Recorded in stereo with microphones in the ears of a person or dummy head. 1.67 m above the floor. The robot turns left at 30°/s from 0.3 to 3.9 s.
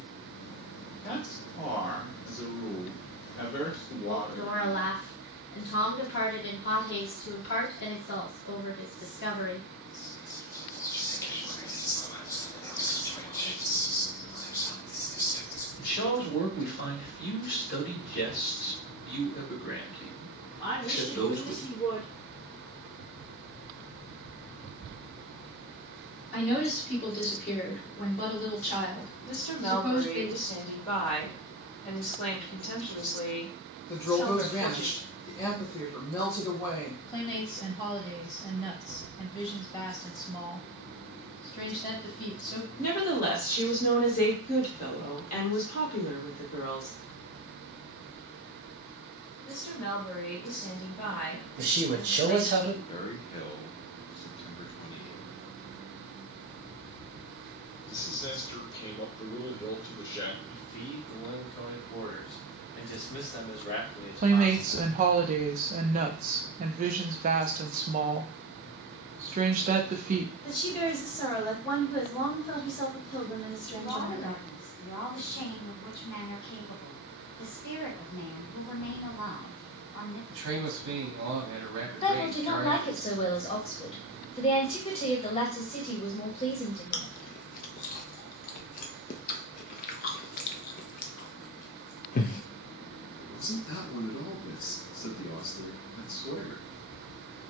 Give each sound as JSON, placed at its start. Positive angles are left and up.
{"t": 1.0, "sound": "a man speaking", "azimuth_deg": 145, "distance_m": 2.0}
{"t": 4.0, "sound": "a woman speaking", "side_deg": 60, "distance_m": 2.0}
{"t": 9.9, "sound": "whispering", "side_deg": 15, "distance_m": 0.7}
{"t": 15.8, "sound": "a man speaking", "side_deg": 55, "distance_m": 2.0}
{"t": 20.6, "sound": "a woman speaking", "side_deg": 20, "distance_m": 2.0}
{"t": 26.3, "sound": "a woman speaking", "side_deg": 40, "distance_m": 2.0}
{"t": 29.3, "sound": "a woman speaking", "side_deg": 35, "distance_m": 2.5}
{"t": 33.9, "sound": "a woman speaking", "side_deg": 15, "distance_m": 1.3}
{"t": 37.1, "sound": "a woman speaking", "side_deg": 20, "distance_m": 1.8}
{"t": 42.8, "sound": "a woman speaking", "side_deg": 50, "distance_m": 1.7}
{"t": 49.5, "sound": "a woman speaking", "side_deg": 30, "distance_m": 2.5}
{"t": 51.6, "sound": "a man speaking", "side_deg": -55, "distance_m": 0.9}
{"t": 52.9, "sound": "a man speaking", "side_deg": 30, "distance_m": 0.7}
{"t": 57.9, "sound": "a man speaking", "side_deg": 25, "distance_m": 2.5}
{"t": 60.5, "sound": "a man speaking", "side_deg": 30, "distance_m": 2.5}
{"t": 64.2, "sound": "a woman speaking", "side_deg": -40, "distance_m": 0.6}
{"t": 70.4, "sound": "a woman speaking", "side_deg": 30, "distance_m": 2.0}
{"t": 73.8, "sound": "a woman speaking", "side_deg": 60, "distance_m": 1.8}
{"t": 80.3, "sound": "a man speaking", "side_deg": -85, "distance_m": 1.0}
{"t": 82.0, "sound": "a woman speaking", "side_deg": 30, "distance_m": 0.9}
{"t": 86.9, "sound": "chewing", "side_deg": 45, "distance_m": 0.6}
{"t": 93.2, "sound": "a man speaking", "side_deg": 75, "distance_m": 1.6}